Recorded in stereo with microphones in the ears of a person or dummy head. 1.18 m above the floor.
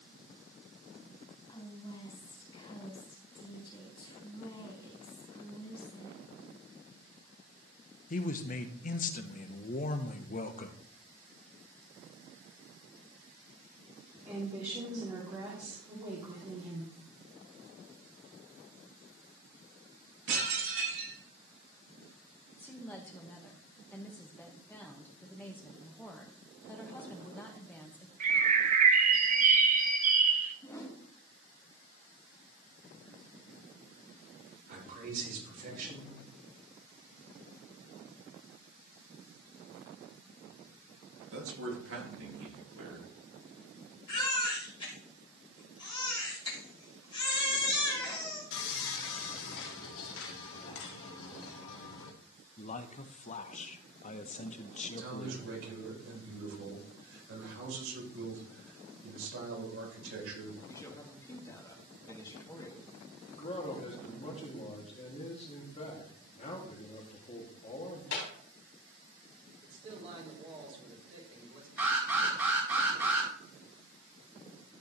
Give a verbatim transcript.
A West Coast D J Trey exclusive. He was made instantly and warmly welcome. Ambitions and regrets awake within him. Soon led to another, and Missus Benton found, with amazement and horror, that her husband would not advance if I praise his perfection. That's worth patenting, he declared. Like a flash, I ascended cheerfully. The town is regular and beautiful, and the houses are built in the style of architecture. You should have a peek at it, and it's Victorian. The grotto has been much enlarged and is, in fact, now big enough to hold all of it. It's still lined the walls with a thick and what's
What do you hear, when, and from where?
1.5 s a woman speaking: 30° left (ahead or behind), 4 m
8.1 s a man speaking: 40° left (ahead or behind), 0.9 m
14.2 s a woman speaking: 25° right (ahead or behind), 3 m
20.3 s dishes clattering: 85° right, 6 m
22.5 s a woman speaking: 5° left (ahead or behind), 1.5 m
28.2 s a bird: 45° right (ahead or behind), 0.9 m
30.6 s a whoosh: 20° left (ahead or behind), 1.6 m
34.7 s a man speaking: 50° right (ahead or behind), 5 m
41.3 s a man speaking: 75° right (ahead or behind), 2.5 m
44.1 s a baby crying: 20° left (ahead or behind), 2.5 m
48.5 s sawing: 85° left, 2 m
52.6 s a man speaking: 40° left (ahead or behind), 0.7 m
55.0 s a man speaking: 80° right, 4 m
60.7 s a man speaking: 20° left (ahead or behind), 2 m
63.3 s a man speaking: 35° left (ahead or behind), 2.5 m
68.1 s a clap: 70° left (ahead or behind), 3.5 m
69.6 s a man speaking: 35° right (ahead or behind), 4 m
71.8 s an alarm: 10° right (ahead or behind), 4 m